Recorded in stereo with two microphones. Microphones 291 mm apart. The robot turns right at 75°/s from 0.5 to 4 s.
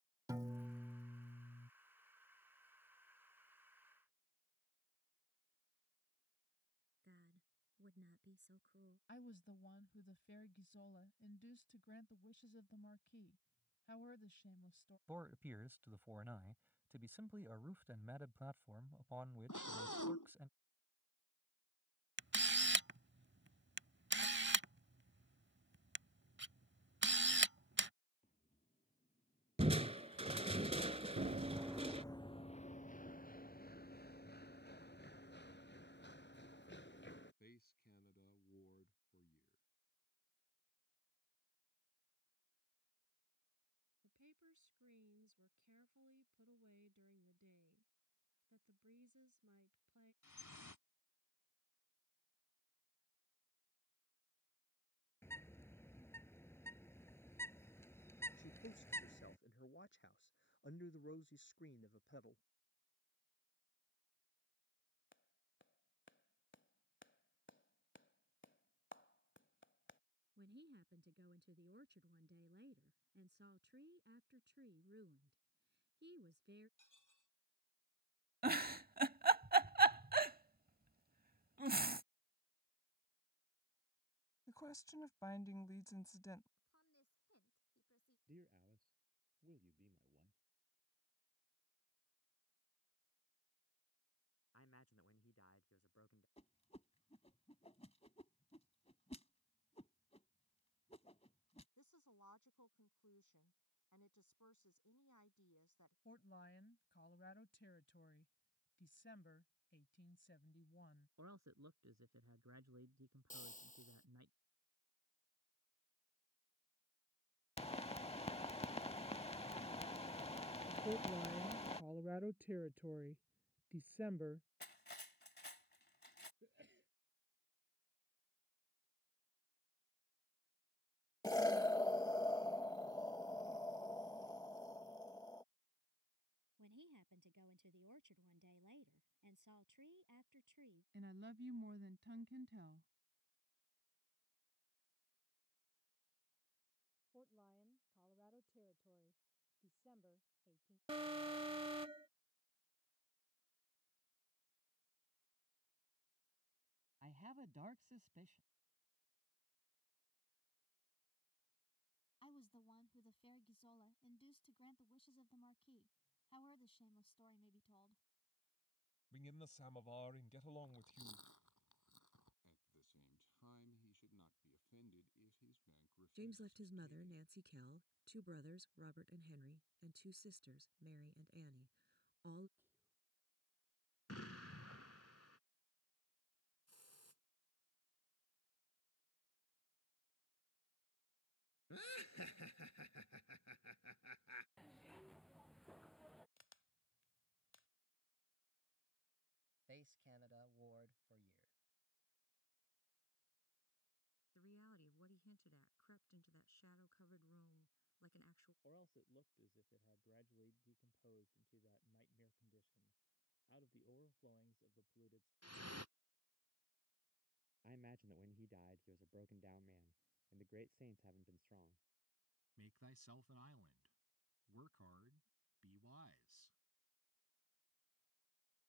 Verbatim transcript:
Dad would not be so cruel. I was the one who the fair Gisola induced to grant the wishes of the Marquis. How are the shameless story? For it appears, to the foreign eye, to be simply a roofed and matted platform upon which those clerks and... Base Canada Ward for years. The paper screens were carefully put away during the day, that the breezes might play. She posts herself in her watch house under the rosy screen of a petal. When he happened to go into the orchard one day later and saw tree after tree ruined, he was very... The question of binding leads incident. Upon this hint, he proceeded... Dear Alice, will you be my wife? I imagine that when he died, he was a broken... This is a logical conclusion, and it disperses any ideas that... Fort Lyon, Colorado Territory, December eighteen seventy-one. Or else it looked as if it had gradually decomposed into that night... Fort Lyon, Colorado Territory, December... When he happened to go into the orchard one day later and saw tree after tree. And I love you more than tongue can tell. Fort Lyon, Colorado Territory, December eighteenth. I have a dark suspicion. I was the one who the fair Gisola induced to grant the wishes of the Marquis. However the shameless story may be told. Bring in the samovar and get along with you. At the same time, he should not be offended if his bank refused. James left his mother, Nancy Kell, two brothers, Robert and Henry, and two sisters, Mary and Annie, all... Base Canada Ward for years. The reality of what he hinted at crept into that shadow-covered room like an actual... Or else it looked as if it had gradually decomposed into that nightmare condition, out of the overflowings of the polluted... I imagine that when he died, he was a broken-down man, and the great saints haven't been strong. Make thyself an island. Work hard. Be wise.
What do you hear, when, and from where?
0.3 s a piano: 20° right; by 1.7 s 70° left
7.0 s a woman speaking: 35° right (ahead or behind)
9.1 s a woman speaking: 35° left (ahead or behind)
15.1 s a man speaking: 5° right (ahead or behind)
19.5 s a scream: 80° left
22.2 s a camera shutter: 40° right (ahead or behind)
28.2 s breathing: 25° left (ahead or behind)
29.6 s crushing: 20° right (ahead or behind)
31.2 s running footsteps: 50° right (ahead or behind); by 37.3 s 35° left (ahead or behind)
37.4 s a man speaking: 30° left (ahead or behind)
44.0 s a woman speaking: 70° right (ahead or behind)
50.2 s dripping: 70° left (ahead or behind)
55.2 s a bird: 10° left (ahead or behind)
58.4 s a man speaking: 40° left (ahead or behind)
65.1 s a clap: 40° left (ahead or behind)
70.4 s a woman speaking: 35° right (ahead or behind)
76.8 s dishes clattering: 75° left (ahead or behind)
78.4 s a giggle: 30° right (ahead or behind)
84.5 s a woman speaking: 10° left (ahead or behind)
86.6 s a woman speaking: 50° left (ahead or behind)
88.3 s a man speaking: 30° right (ahead or behind)
94.5 s a man speaking: 50° left (ahead or behind)
96.4 s a whoosh: 20° left (ahead or behind)
101.8 s a woman speaking: 70° left (ahead or behind)
106.0 s a woman speaking: 35° left (ahead or behind)
111.2 s a man speaking: 60° right (ahead or behind)
113.3 s frying: 25° left (ahead or behind)
117.6 s a pop: 20° left (ahead or behind)
120.8 s a woman speaking: 5° right (ahead or behind)
124.6 s cutlery clinking: 35° left (ahead or behind)
126.4 s a sneeze: 35° right (ahead or behind)
131.2 s an explosion: 10° left (ahead or behind)
136.6 s a woman speaking: 80° right
140.9 s a woman speaking: 40° right (ahead or behind)
147.1 s a woman speaking: centre (ahead or behind)
150.9 s an alarm: 20° right (ahead or behind)
157.0 s a man speaking: 25° right (ahead or behind)
162.2 s a woman speaking: 20° left (ahead or behind)
169.1 s a man speaking: 20° left (ahead or behind)
170.6 s chewing: 80° left
172.4 s a man speaking: 80° left
176.2 s a woman speaking: 35° right (ahead or behind)
182.6 s whispering: 5° right (ahead or behind)
184.1 s an explosion: 55° left (ahead or behind)
186.7 s a hiss: 55° left (ahead or behind)
191.7 s laughter: 65° left (ahead or behind)
194.6 s a zipper: centre (ahead or behind)
196.4 s a crack: 40° left (ahead or behind)
199.7 s a man speaking: 40° right (ahead or behind)
204.3 s a woman speaking: 65° left (ahead or behind)
208.6 s a man speaking: 40° left (ahead or behind)
215.4 s dripping: 55° left (ahead or behind)
217.6 s a man speaking: 30° right (ahead or behind)
222.6 s a man speaking: 50° right (ahead or behind)